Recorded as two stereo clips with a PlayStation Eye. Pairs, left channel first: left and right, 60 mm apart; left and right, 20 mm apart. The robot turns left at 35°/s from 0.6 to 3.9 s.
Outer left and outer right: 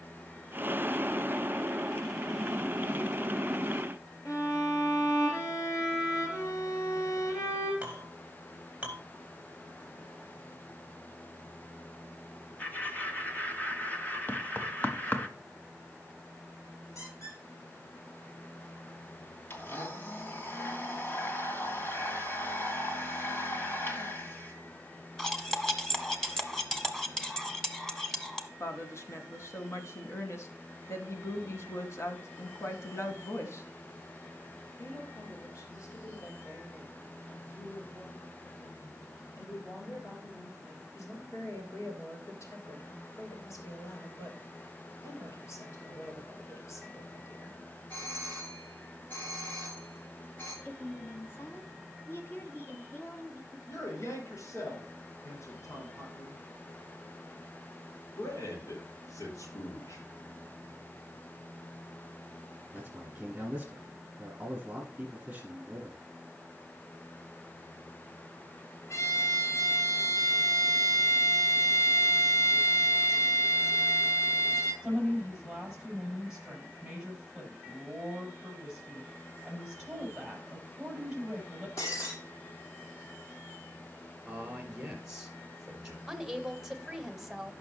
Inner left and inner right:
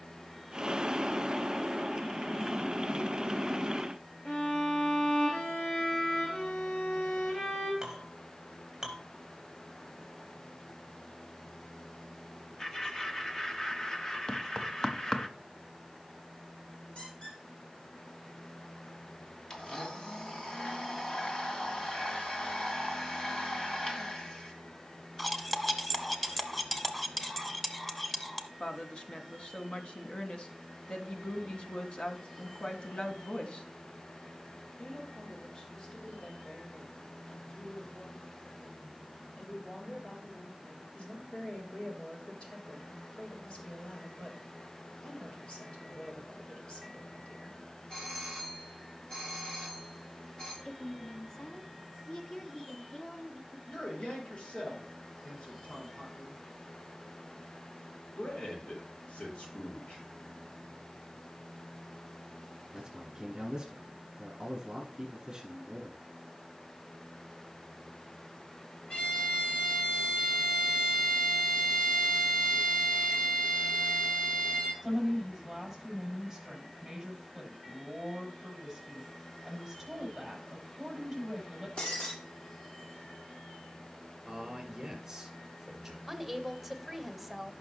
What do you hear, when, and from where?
4.2 s a violin: 65° left (ahead or behind), 4.5 m
7.8 s a clink: 20° right (ahead or behind), 3.5 m
12.6 s laughter: 30° left (ahead or behind), 1.6 m
14.3 s knocking: 35° left (ahead or behind), 1.2 m
16.9 s a squeak: 60° left (ahead or behind), 5.5 m
19.5 s a blender: 40° left (ahead or behind), 2 m
25.2 s cutlery clinking: 10° left (ahead or behind), 1.2 m
28.6 s a woman speaking: 55° left (ahead or behind), 1.8 m
34.8 s a woman speaking: 55° left (ahead or behind), 7.5 m
40.9 s a woman speaking: 55° left (ahead or behind), 5 m
47.9 s a doorbell: 35° left (ahead or behind), 5 m
50.6 s a woman speaking: 40° left (ahead or behind), 1.8 m
53.7 s a man speaking: 55° left (ahead or behind), 4 m
58.2 s a man speaking: 70° left (ahead or behind), 4 m
62.7 s a man speaking: 20° right (ahead or behind), 5 m
68.9 s a violin: 55° left (ahead or behind), 4 m
74.8 s a woman speaking: 10° right (ahead or behind), 6.5 m
81.8 s breaking glass: 60° left (ahead or behind), 7 m
84.3 s a man speaking: 10° right (ahead or behind), 4 m
86.1 s a woman speaking: 5° right (ahead or behind), 1.1 m